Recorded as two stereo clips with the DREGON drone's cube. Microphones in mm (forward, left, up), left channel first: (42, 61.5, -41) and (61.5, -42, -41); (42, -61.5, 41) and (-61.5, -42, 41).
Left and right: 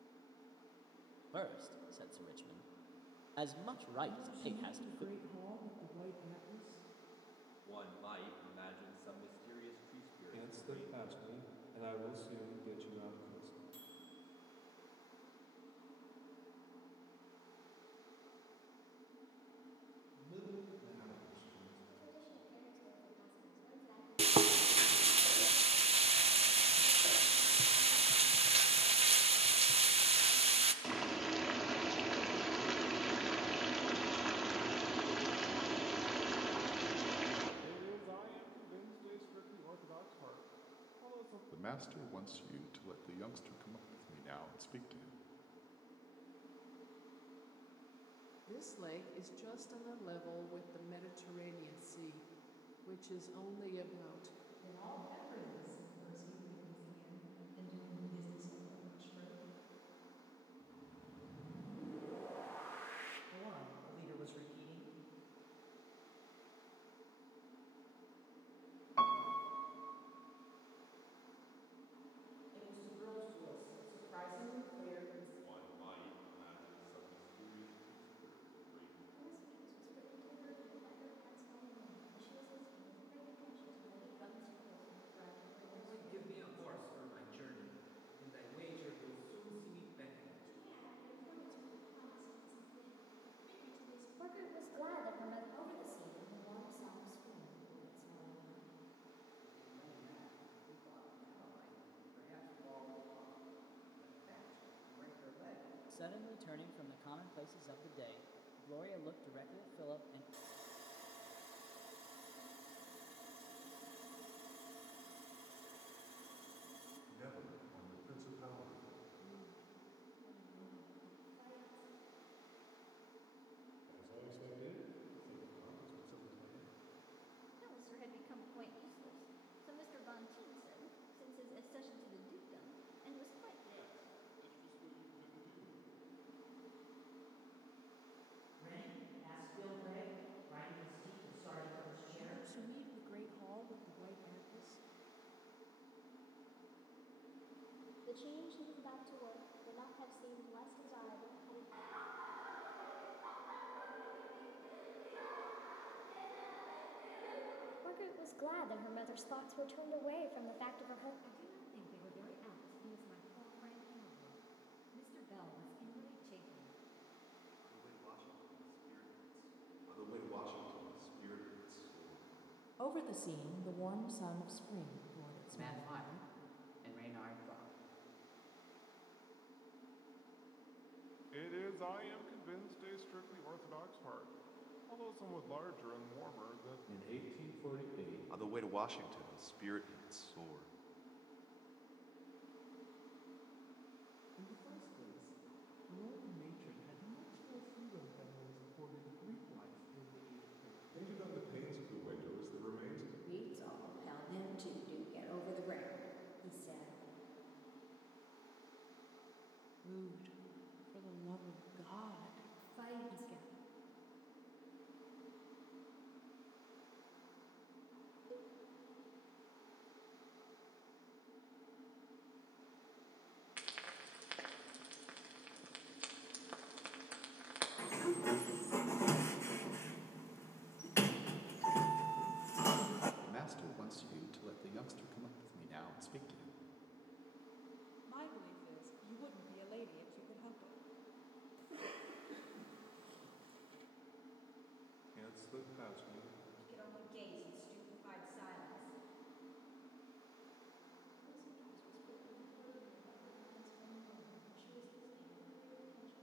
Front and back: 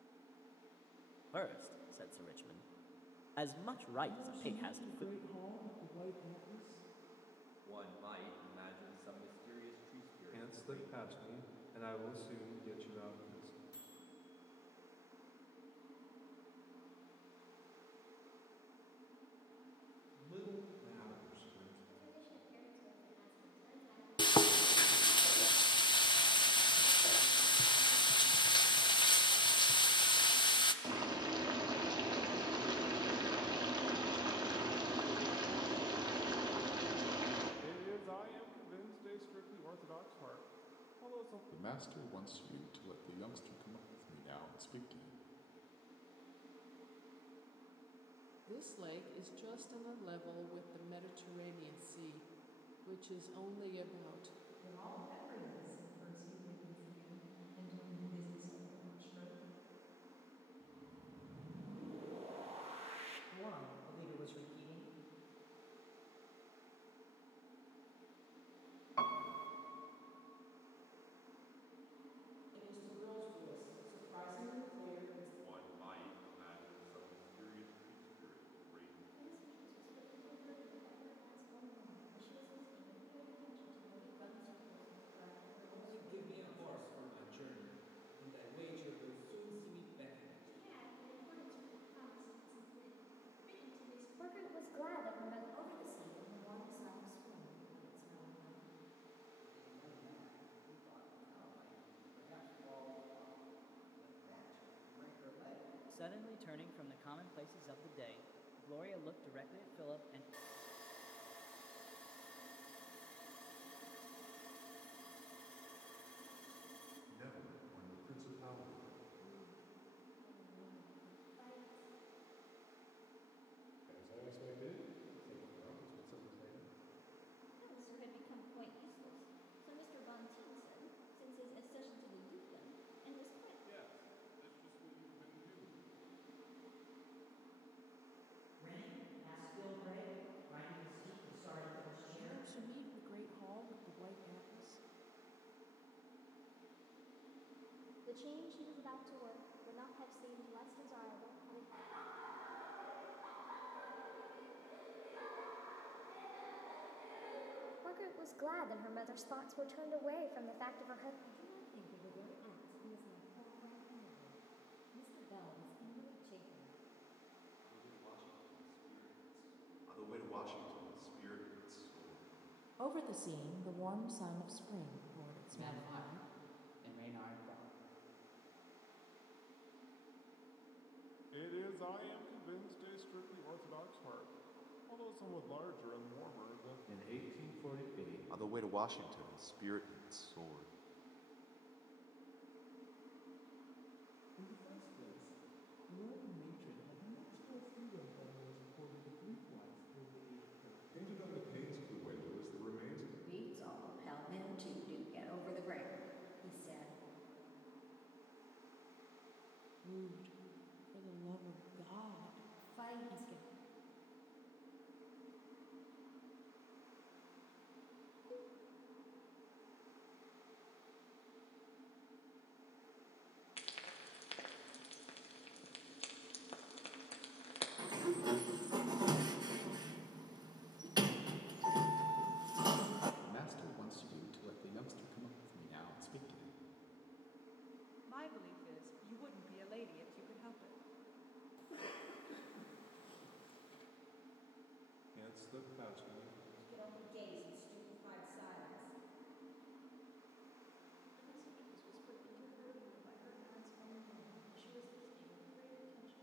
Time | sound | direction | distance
1.3 | a man speaking | 75° right | 0.5 m
4.0 | a man speaking | 45° right | 1.2 m
7.7 | a man speaking | 120° left | 1.5 m
10.3 | a man speaking | 85° right | 1.6 m
13.7 | a microwave | 60° right | 3 m
20.1 | a man speaking | 125° right | 5.5 m
21.9 | a woman speaking | 60° left | 5 m
24.2 | frying | 55° right | 0.5 m
30.8 | boiling | 165° right | 0.9 m
37.6 | a man speaking | 100° right | 0.6 m
41.5 | a man speaking | 20° left | 0.9 m
48.5 | a woman speaking | 150° left | 0.9 m
54.6 | a woman speaking | 100° left | 6.5 m
60.6 | a whoosh | 170° left | 1.1 m
63.3 | a man speaking | 55° right | 1.6 m
69.0 | a piano | 45° left | 1.1 m
72.5 | a woman speaking | 170° left | 3.5 m
75.4 | a man speaking | 95° left | 3.5 m
79.1 | a woman speaking | 165° right | 6.5 m
85.7 | a man speaking | 175° left | 5 m
90.4 | a woman speaking | 70° left | 7 m
94.2 | a woman speaking | 85° right | 3 m
95.5 | a woman speaking | 110° left | 5 m
99.5 | a man speaking | 140° right | 6 m
105.9 | a man speaking | 65° left | 0.5 m
110.3 | sawing | 85° right | 1.3 m
117.1 | a man speaking | 135° right | 3 m
119.2 | a woman speaking | 40° left | 1.9 m
121.2 | a woman speaking | 80° right | 3 m
123.9 | a man speaking | 65° right | 4.5 m
127.6 | a woman speaking | straight ahead | 0.9 m
133.6 | a man speaking | 75° right | 2 m
138.6 | a man speaking | 145° right | 5.5 m
142.2 | a man speaking | 135° right | 1.0 m
148.1 | a woman speaking | 120° left | 0.7 m
151.7 | laughter | 140° right | 2.5 m
157.8 | a woman speaking | 115° left | 0.7 m
161.2 | a woman speaking | 20° left | 1.3 m
167.6 | a man speaking | 10° right | 3 m
169.9 | a man speaking | 100° right | 4.5 m
172.8 | a woman speaking | 130° left | 0.9 m
175.5 | a man speaking | 170° right | 2.5 m
181.3 | a man speaking | 20° left | 0.8 m
186.9 | a man speaking | 55° left | 1.5 m
188.3 | a man speaking | 160° right | 0.6 m
194.4 | a woman speaking | 5° right | 1.4 m
200.9 | a man speaking | 65° right | 3 m
203.2 | a woman speaking | 65° left | 2.5 m
209.8 | a woman speaking | 165° right | 1.1 m
212.6 | a woman speaking | 45° right | 2.5 m
218.3 | a cowbell | 40° right | 0.6 m
223.6 | frying | 5° right | 1.0 m
227.8 | a sliding door | 155° left | 0.5 m
233.2 | a man speaking | 10° left | 1.2 m
238.1 | a woman speaking | 70° left | 1.1 m
241.6 | a cough | 45° right | 1.1 m
245.2 | a man speaking | 165° left | 1.5 m
246.6 | a woman speaking | straight behind | 6 m
251.2 | a woman speaking | 80° left | 4 m